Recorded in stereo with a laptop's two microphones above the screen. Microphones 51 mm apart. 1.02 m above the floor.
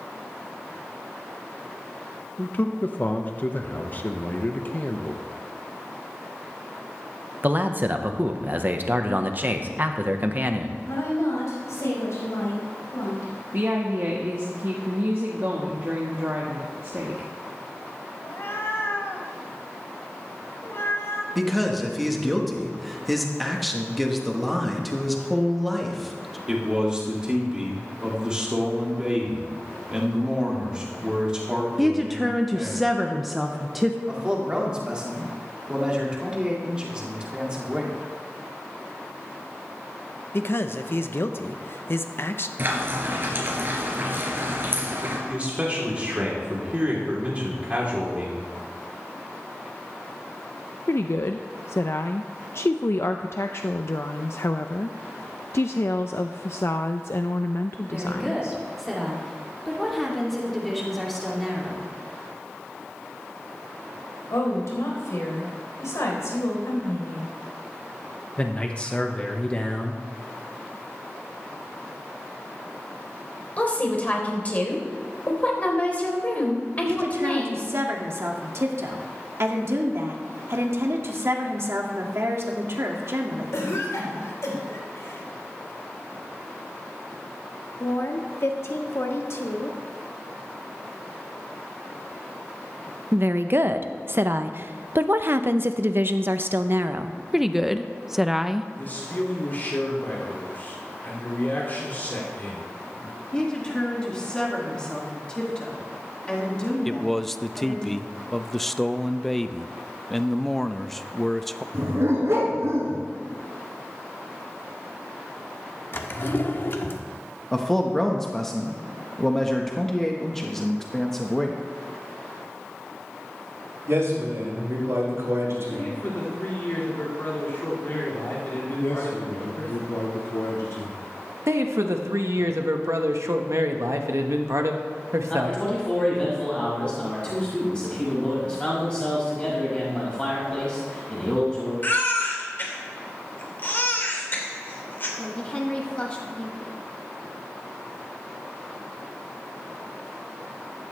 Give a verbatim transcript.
We took the fox to the house and lighted a candle. The lad set up a whoop as they started on the chase after their companion. Why not say what you like? Why? The idea is to keep the music going during the driving stage. Because if he is guilty, his action gives the lie to his whole life. It was the teepee of the stolen baby, and the mourners were its heart. He had determined to sever himself from Tiff. A full-grown specimen will measure twenty-eight inches in expanse of wing. Because if he is guilty, his action... He especially shrank from hearing her mention casually. Pretty good, said I. Chiefly architectural drawings, however. Details of facades and ornamental designs. Very good, said I. But what happens if the divisions are still narrow? Oh, do not fear. Besides, you will accompany me. The nights are very down. I'll see what I can do. What number is your room? And what name? He severed himself from Tiptoe, and in doing that, had intended to sever himself from affairs of the turf generally. Born fifteen forty-two. Very good, said I. But what happens if the divisions are still narrow? Pretty good, said I. This feeling was shared by others, and the reaction set in. He determined to sever himself from Tiptoe, and do It was the teepee of the stolen baby, and the mourners were its heart. A full-grown specimen will measure twenty-eight inches in expansive wing. Yes, madam, replied the coadjutor. For the three years of her brother's short married life, it had been yes, madam, replied the coadjutor. Save for the three years of her brother's short married life, it had been part of herself. After twenty-four eventful hours, our two students, the feudal lawyers, found themselves together again by the fireplace in the old George. Lady Henry flushed deeply.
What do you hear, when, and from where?
2.4 s a man speaking: 35° left (ahead or behind), 1.1 m
7.4 s a man speaking: 40° right (ahead or behind), 1.0 m
10.9 s a woman speaking: 85° left, 5 m
13.5 s a woman speaking: 45° right (ahead or behind), 1.5 m
18.2 s a cat meowing: 50° left (ahead or behind), 1.3 m
21.4 s a man speaking: centre (ahead or behind), 1.3 m
26.5 s a man speaking: 15° right (ahead or behind), 2 m
31.8 s a woman speaking: centre (ahead or behind), 0.7 m
34.1 s a man speaking: 20° right (ahead or behind), 2 m
40.3 s a man speaking: 50° left (ahead or behind), 0.8 m
42.6 s frying: 45° right (ahead or behind), 3.5 m
45.3 s a man speaking: 30° right (ahead or behind), 3 m
50.9 s a woman speaking: 60° left (ahead or behind), 0.5 m
57.8 s a woman speaking: centre (ahead or behind), 2.5 m
64.3 s a woman speaking: 80° left, 4 m
68.4 s a man speaking: 25° left (ahead or behind), 1.2 m
73.6 s a woman speaking: 30° left (ahead or behind), 3.5 m
76.8 s a woman speaking: 60° right (ahead or behind), 2 m
83.5 s a cough: 80° left, 3.5 m
87.8 s a woman speaking: 60° left (ahead or behind), 1.5 m
93.1 s a woman speaking: 45° right (ahead or behind), 0.6 m
97.3 s a woman speaking: 5° right (ahead or behind), 0.6 m
98.8 s a man speaking: 40° left (ahead or behind), 3 m
103.3 s a woman speaking: 20° left (ahead or behind), 2 m
106.8 s a man speaking: 5° left (ahead or behind), 0.7 m
111.7 s a dog barking: 65° right (ahead or behind), 4 m
115.9 s a drawer: 45° left (ahead or behind), 1.2 m
117.5 s a man speaking: 10° left (ahead or behind), 1.2 m
123.9 s a man speaking: 65° right (ahead or behind), 5.5 m
125.7 s a man speaking: 50° left (ahead or behind), 3 m
128.8 s a man speaking: 85° left, 1.7 m
131.5 s a man speaking: 70° right (ahead or behind), 1.3 m
135.3 s a man speaking: 20° left (ahead or behind), 5.5 m
141.8 s a baby crying: 40° left (ahead or behind), 2.5 m
145.2 s a woman speaking: 25° left (ahead or behind), 1.7 m